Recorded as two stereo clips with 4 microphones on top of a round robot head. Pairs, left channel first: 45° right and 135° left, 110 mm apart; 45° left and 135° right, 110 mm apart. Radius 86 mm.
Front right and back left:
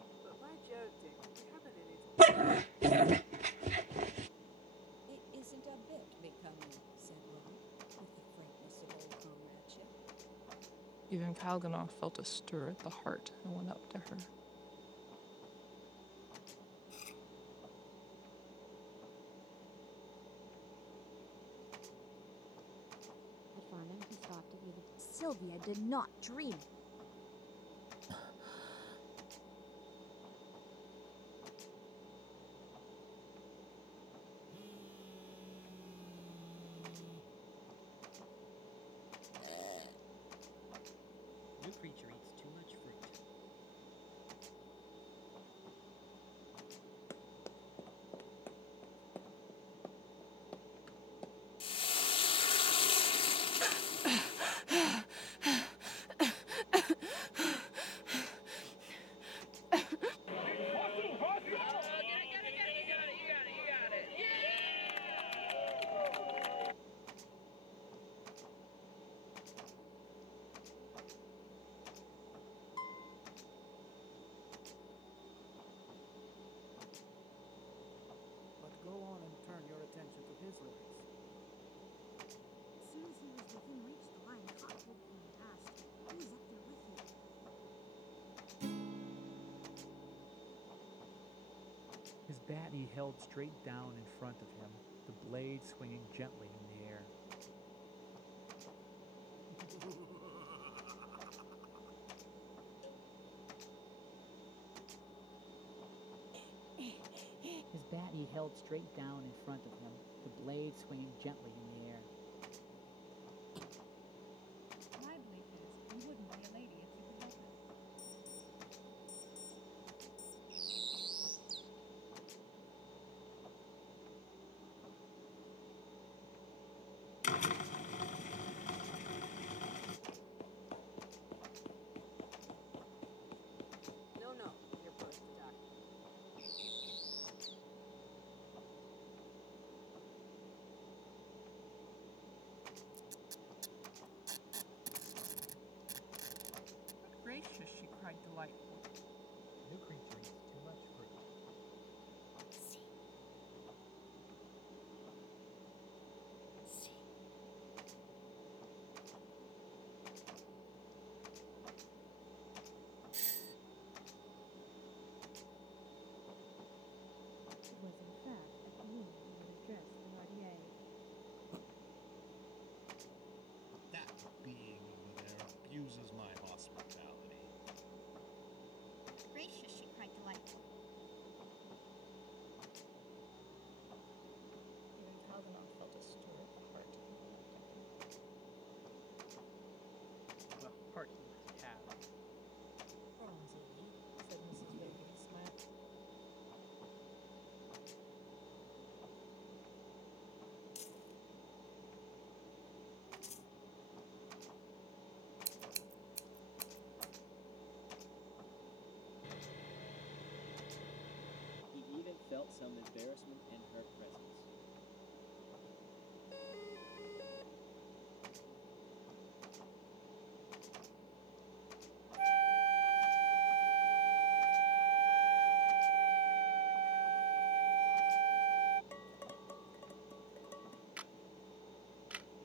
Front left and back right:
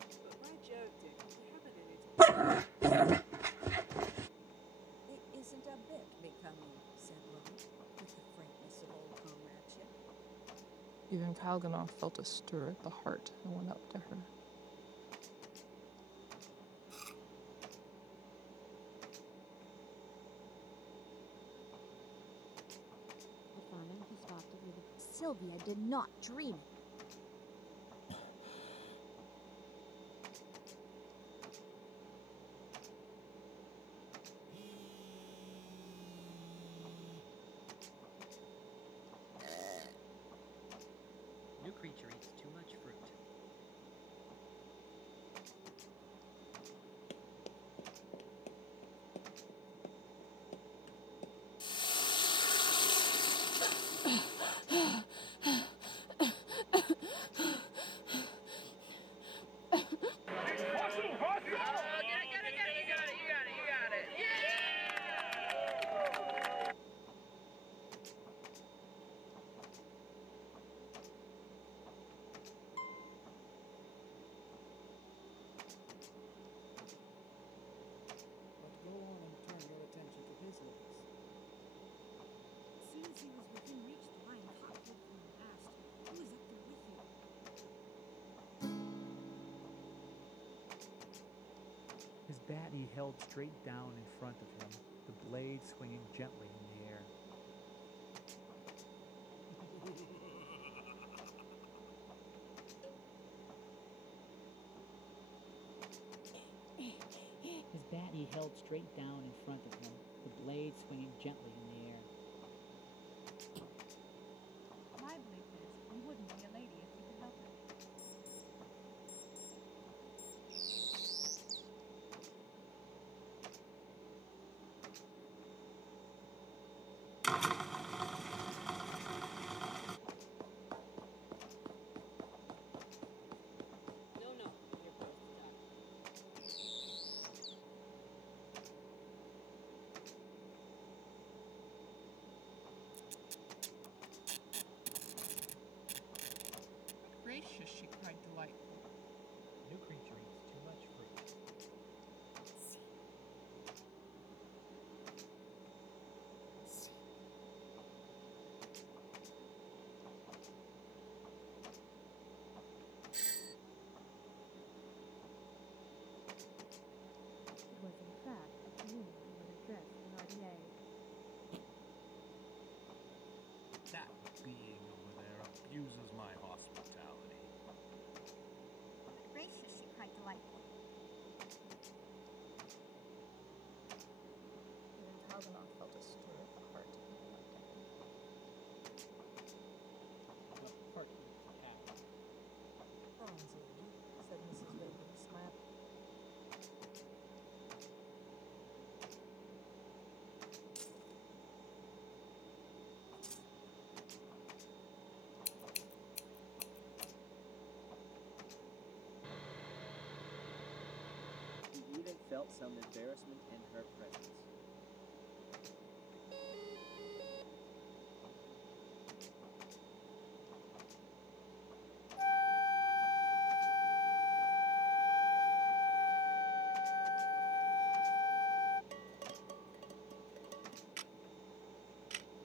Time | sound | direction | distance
0.2 | a woman speaking | 155° right | ?
2.2 | a dog barking | 160° left | ?
5.1 | a woman speaking | 160° left | ?
11.1 | a woman speaking | 130° right | ?
16.9 | chewing | 45° right | ?
23.6 | a woman speaking | 90° left | ?
25.0 | a woman speaking | 5° left | ?
28.0 | breathing | 80° left | ?
34.5 | a phone buzzing | 150° right | ?
39.4 | a squeak | 85° right | ?
41.6 | a man speaking | 35° right | ?
47.1 | running footsteps | 20° left | ?
51.6 | frying | 5° right | ?
53.6 | breathing | 50° left | ?
60.3 | a shout | 40° right | ?
72.8 | a guitar | 5° left | ?
78.6 | a man speaking | 60° left | ?
82.8 | a woman speaking | 110° right | ?
88.6 | a guitar | 105° left | ?
92.3 | a man speaking | 90° left | ?
99.5 | laughter | 80° left | ?
102.8 | a cowbell | 35° right | ?
106.3 | breathing | 90° left | ?
107.7 | a man speaking | 80° left | ?
113.5 | a thud | 140° right | ?
115.0 | a woman speaking | 130° left | ?
118.0 | an alarm | 10° left | ?
120.5 | a bird | 170° left | ?
127.2 | a drill | 45° right | ?
130.1 | footsteps | 75° right | ?
134.2 | a woman speaking | 70° left | ?
136.4 | a bird | 30° left | ?
142.9 | tape being pulled | 165° right | ?
147.0 | a woman speaking | 155° right | ?
149.6 | a man speaking | 105° right | ?
152.6 | whispering | 25° right | ?
156.7 | whispering | 10° right | ?
163.1 | a doorbell | 145° left | ?
167.7 | a woman speaking | 120° left | ?
171.4 | a thud | 160° right | ?
173.9 | a man speaking | 120° left | ?
179.2 | a woman speaking | 115° left | ?
185.0 | a woman speaking | 165° left | ?
190.6 | a man speaking | 35° left | ?
193.2 | a woman speaking | 160° left | ?
194.5 | a drawer | 160° left | ?
200.8 | crumpling | 35° right | ?
205.4 | scissors | 70° left | ?
209.2 | sawing | 35° right | ?
211.7 | a man speaking | 65° right | ?
216.3 | a doorbell | 110° right | ?
222.2 | a flute | 105° left | ?
228.9 | dishes clattering | 120° right | ?
231.0 | a camera shutter | 145° right | ?